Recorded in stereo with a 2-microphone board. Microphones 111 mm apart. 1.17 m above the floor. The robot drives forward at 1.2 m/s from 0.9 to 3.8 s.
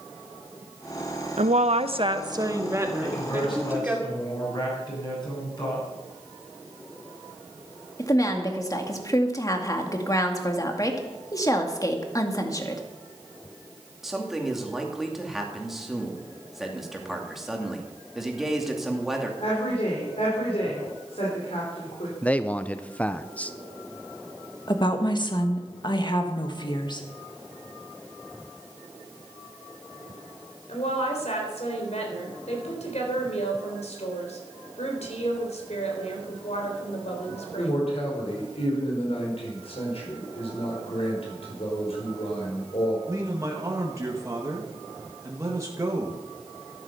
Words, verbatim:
And while I sat studying veterinary, I didn't think of more wrapped in their own thought. If the man Bickersdyke is proved to have had good grounds for his outbreak, he shall escape uncensured. Something is likely to happen soon, said Mister Parker suddenly, as he gazed at some weather. Every day, every day, said the captain quickly. They wanted facts. About my son, I have no fears. And while I sat studying Ventnor, they put together a meal from the stores, brewed tea over the spirit lamp with water from the bubbling spring. Immortality, even in the nineteenth century, is not granted to those who rhyme all. Lean on my arm, dear father, and let us go.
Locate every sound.
1.4 s a woman speaking: 75° right (ahead or behind), 0.8 m; by 4.0 s 15° right (ahead or behind), 3 m
3.0 s a man speaking: 45° left (ahead or behind), 7.5 m; by 5.9 s 40° left (ahead or behind), 8 m
8.0 s a woman speaking: 30° left (ahead or behind), 2 m
14.0 s a man speaking: 5° right (ahead or behind), 2.5 m
19.4 s a woman speaking: 60° left (ahead or behind), 4.5 m
22.2 s a man speaking: 15° left (ahead or behind), 0.5 m
24.7 s a woman speaking: 40° left (ahead or behind), 1.8 m
30.7 s a woman speaking: 75° left (ahead or behind), 4 m
37.6 s a man speaking: 60° left (ahead or behind), 4.5 m
43.1 s a man speaking: 25° right (ahead or behind), 1.8 m